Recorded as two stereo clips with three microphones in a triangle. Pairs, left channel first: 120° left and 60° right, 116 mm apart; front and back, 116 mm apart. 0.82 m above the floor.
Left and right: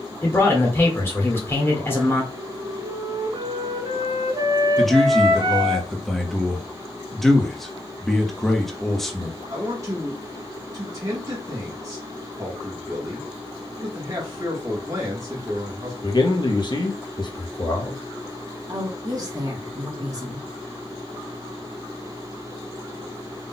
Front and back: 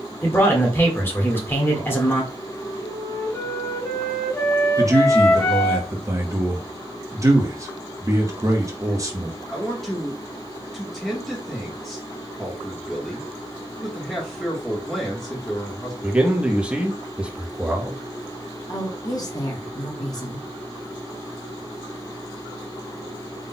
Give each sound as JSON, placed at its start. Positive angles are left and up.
{"t": 0.2, "sound": "a man speaking", "azimuth_deg": 65, "distance_m": 1.4}
{"t": 2.3, "sound": "a flute", "azimuth_deg": -60, "distance_m": 1.0}
{"t": 4.8, "sound": "a man speaking", "azimuth_deg": -155, "distance_m": 0.9}
{"t": 9.5, "sound": "a man speaking", "azimuth_deg": -85, "distance_m": 1.1}
{"t": 16.0, "sound": "a man speaking", "azimuth_deg": 105, "distance_m": 0.9}
{"t": 18.7, "sound": "a woman speaking", "azimuth_deg": -30, "distance_m": 1.1}